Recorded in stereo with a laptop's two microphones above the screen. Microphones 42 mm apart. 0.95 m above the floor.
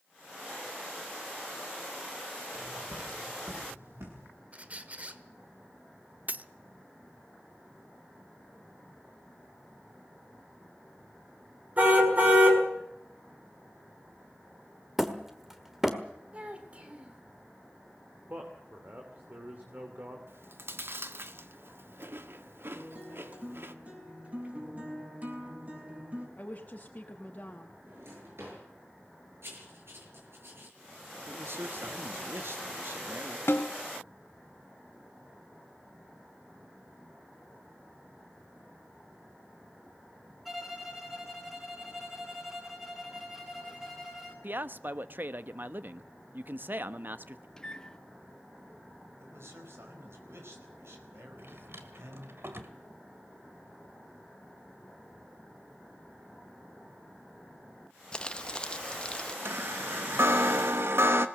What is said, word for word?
But perhaps there is no God. I wish to speak of Madame. It was so funny. Yes, yes. If he asks by what trade I get my living, you can say I'm a master thief. Sir Simon's wish that we should marry, and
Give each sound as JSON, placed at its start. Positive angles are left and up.
{"t": 2.5, "sound": "footsteps", "side_deg": -80, "distance_m": 7.0}
{"t": 4.5, "sound": "a squeak", "side_deg": -35, "distance_m": 1.0}
{"t": 6.3, "sound": "a dropped coin", "side_deg": -40, "distance_m": 0.6}
{"t": 11.8, "sound": "a car horn", "side_deg": -40, "distance_m": 4.5}
{"t": 15.0, "sound": "hammering", "side_deg": -5, "distance_m": 1.3}
{"t": 16.3, "sound": "a child speaking", "side_deg": -30, "distance_m": 2.0}
{"t": 18.3, "sound": "a man speaking", "side_deg": -50, "distance_m": 2.5}
{"t": 20.3, "sound": "chewing", "side_deg": -65, "distance_m": 1.2}
{"t": 22.8, "sound": "a guitar", "side_deg": -40, "distance_m": 7.0}
{"t": 26.4, "sound": "a woman speaking", "side_deg": 45, "distance_m": 1.1}
{"t": 27.9, "sound": "a drawer", "side_deg": -80, "distance_m": 9.0}
{"t": 29.4, "sound": "writing", "side_deg": -70, "distance_m": 6.5}
{"t": 31.3, "sound": "a man speaking", "side_deg": -65, "distance_m": 1.5}
{"t": 33.5, "sound": "a snare drum", "side_deg": 70, "distance_m": 1.6}
{"t": 40.5, "sound": "a violin", "side_deg": -5, "distance_m": 5.0}
{"t": 44.4, "sound": "a man speaking", "side_deg": -55, "distance_m": 0.9}
{"t": 47.6, "sound": "a microwave", "side_deg": 15, "distance_m": 1.1}
{"t": 49.2, "sound": "a man speaking", "side_deg": -85, "distance_m": 4.5}
{"t": 51.4, "sound": "a drawer", "side_deg": -70, "distance_m": 1.7}
{"t": 58.1, "sound": "crumpling", "side_deg": 25, "distance_m": 0.7}
{"t": 59.5, "sound": "a chime", "side_deg": -70, "distance_m": 1.0}